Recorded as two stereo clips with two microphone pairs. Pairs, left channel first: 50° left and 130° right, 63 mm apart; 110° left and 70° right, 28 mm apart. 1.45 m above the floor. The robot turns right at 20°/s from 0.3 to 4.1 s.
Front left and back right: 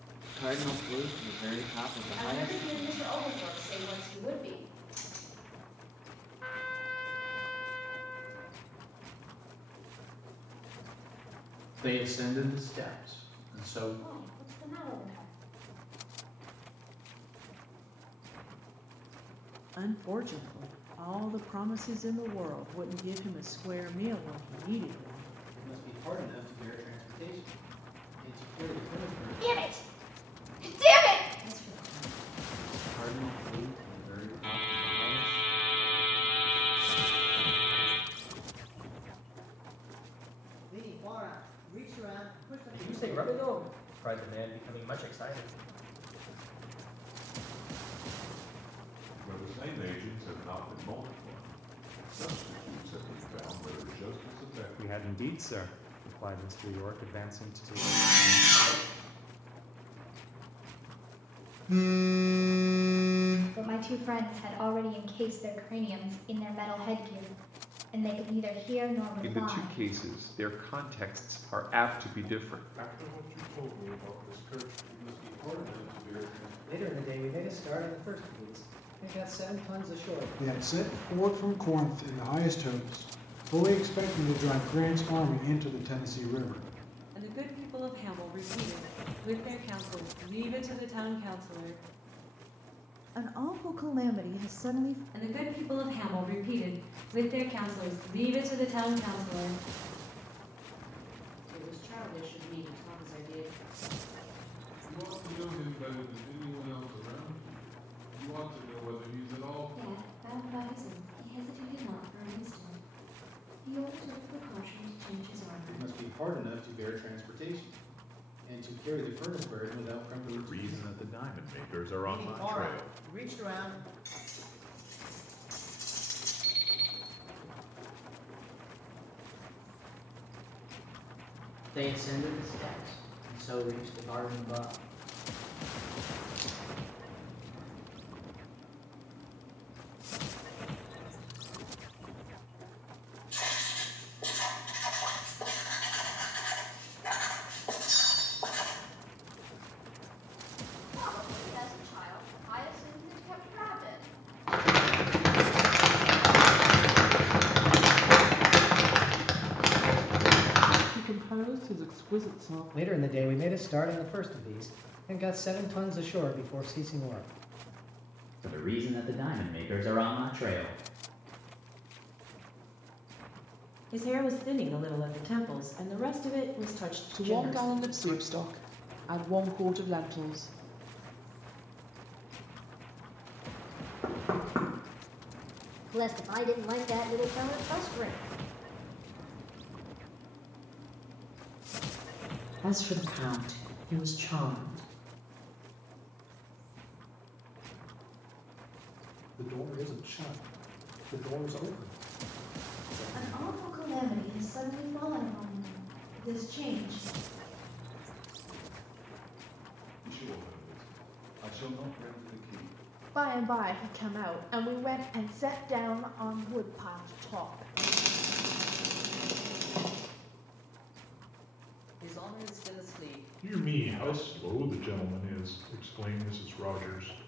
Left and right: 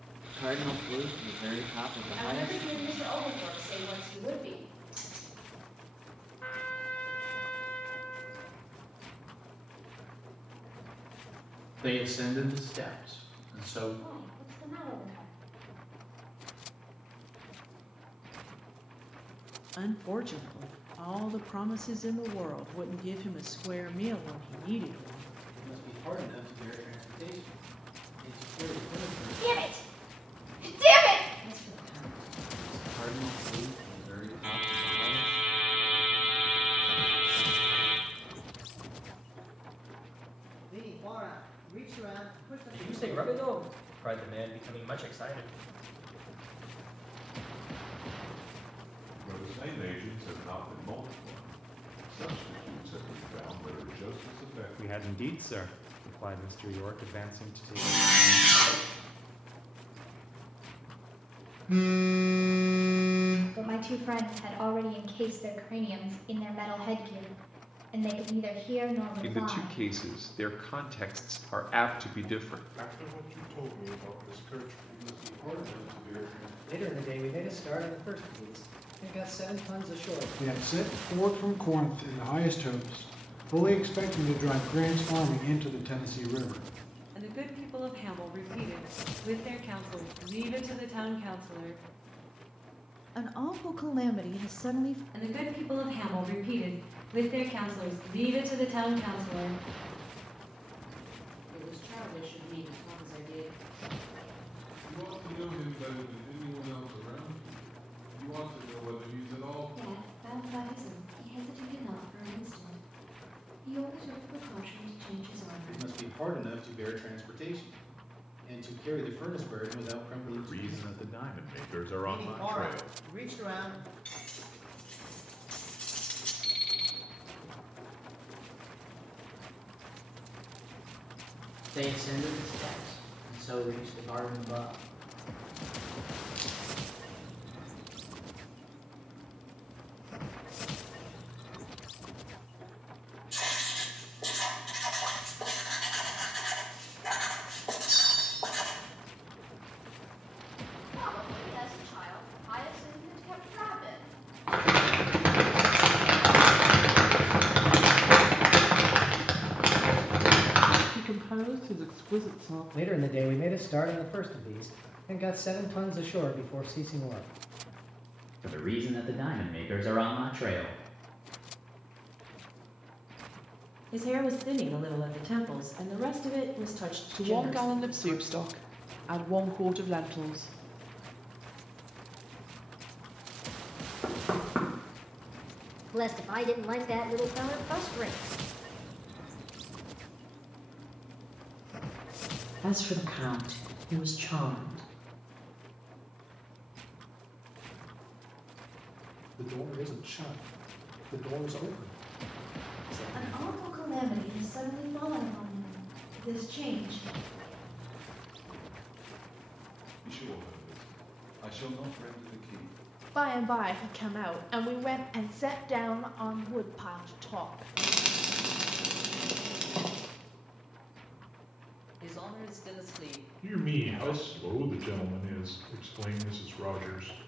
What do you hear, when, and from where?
0.4 s a man speaking: 70° right, 1.0 m; by 3.1 s 15° right, 1.0 m
2.2 s a woman speaking: 75° right, 3 m; by 4.7 s 35° right, 3 m
4.9 s keys jangling: 25° right, 1.9 m
6.4 s a trumpet: 135° left, 0.5 m
11.8 s a man speaking: 115° right, 2.5 m
14.0 s a woman speaking: 35° right, 2.5 m
19.8 s a woman speaking: straight behind, 0.6 m
25.6 s a man speaking: 65° right, 3 m
29.4 s a shout: 55° right, 1.2 m
31.4 s a woman speaking: 40° right, 3.5 m
32.9 s a man speaking: 35° left, 1.3 m
34.4 s a buzzer: 50° right, 3 m
40.7 s a man speaking: 100° right, 1.6 m
42.7 s a man speaking: 15° left, 1.4 m
49.2 s a man speaking: 75° right, 3 m
54.8 s a man speaking: 85° left, 0.7 m
57.8 s a zipper: 90° right, 2.5 m
61.7 s a phone buzzing: 85° right, 0.8 m
63.5 s a woman speaking: 65° right, 1.5 m
69.2 s a man speaking: 170° left, 0.6 m
72.8 s a man speaking: 165° right, 1.8 m
74.9 s a man speaking: 40° right, 3.5 m
76.7 s a man speaking: 165° right, 1.4 m
80.4 s a man speaking: 80° left, 0.8 m
87.2 s a woman speaking: 110° right, 1.0 m
93.2 s a woman speaking: straight behind, 0.5 m
95.1 s a woman speaking: 85° right, 1.7 m
101.5 s a woman speaking: 30° right, 3.5 m
104.9 s a man speaking: 60° right, 2.5 m
109.8 s a woman speaking: 100° right, 2.5 m
115.7 s a man speaking: 140° right, 1.8 m
120.3 s a man speaking: 105° left, 0.7 m
122.0 s a man speaking: 70° right, 1.2 m
124.0 s cutlery clinking: 75° left, 1.4 m
126.4 s an alarm clock: 160° right, 1.6 m
131.8 s a man speaking: 30° right, 2 m
136.3 s a crack: 105° left, 0.6 m
143.3 s writing: 25° left, 1.1 m
147.9 s a bell: 100° right, 3 m
151.0 s a woman speaking: 100° right, 2.5 m
154.5 s crumpling: 40° right, 0.8 m
160.9 s a woman speaking: 115° right, 0.6 m
162.7 s a man speaking: 125° left, 0.8 m
168.4 s a man speaking: 105° right, 0.9 m
173.9 s a woman speaking: 20° right, 1.4 m
177.1 s a woman speaking: 120° right, 0.5 m
184.0 s knocking: 105° right, 1.3 m
185.9 s a woman speaking: 140° right, 0.7 m
192.6 s a woman speaking: 90° right, 1.5 m
199.4 s a man speaking: 10° right, 1.4 m
203.1 s a woman speaking: 100° right, 2.5 m
210.0 s a man speaking: 165° right, 1.7 m
213.2 s a woman speaking: 160° right, 0.7 m
217.8 s frying: 110° right, 0.6 m
222.0 s a man speaking: 5° left, 1.1 m
223.4 s a man speaking: 20° right, 1.7 m